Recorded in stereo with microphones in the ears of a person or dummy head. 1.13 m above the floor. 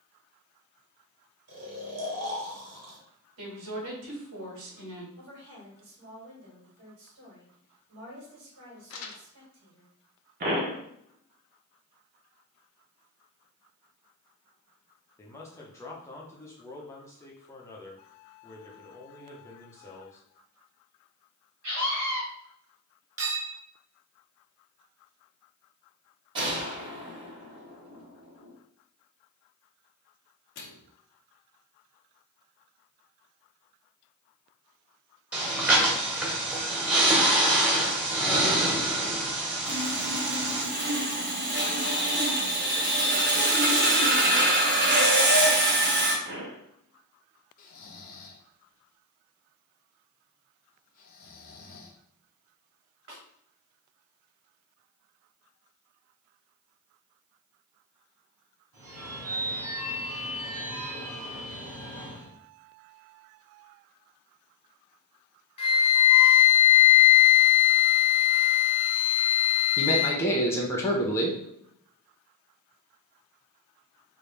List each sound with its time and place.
1.5 s snoring: 70° right (ahead or behind), 1.9 m
3.4 s a woman speaking: 75° right (ahead or behind), 1.8 m
5.2 s a woman speaking: 65° right (ahead or behind), 1.8 m
8.9 s crumpling: 75° left (ahead or behind), 0.6 m
10.4 s a pop: 45° right (ahead or behind), 0.7 m
15.2 s a man speaking: 15° left (ahead or behind), 0.8 m
21.6 s a scream: 70° right (ahead or behind), 1.9 m
23.2 s a clink: 15° right (ahead or behind), 1.4 m
26.4 s a gunshot: 25° right (ahead or behind), 1.2 m
30.6 s a microwave: 55° left (ahead or behind), 0.6 m
35.3 s breathing: 10° right (ahead or behind), 1.5 m
39.6 s sawing: 40° right (ahead or behind), 0.8 m
46.2 s a pop: 65° right (ahead or behind), 1.1 m
47.6 s snoring: 45° left (ahead or behind), 0.8 m
53.1 s a snare drum: 50° right (ahead or behind), 1.8 m
58.7 s a phone ringing: 85° right, 1.7 m
65.6 s a flute: 35° left (ahead or behind), 0.7 m
69.8 s a man speaking: 10° left (ahead or behind), 0.8 m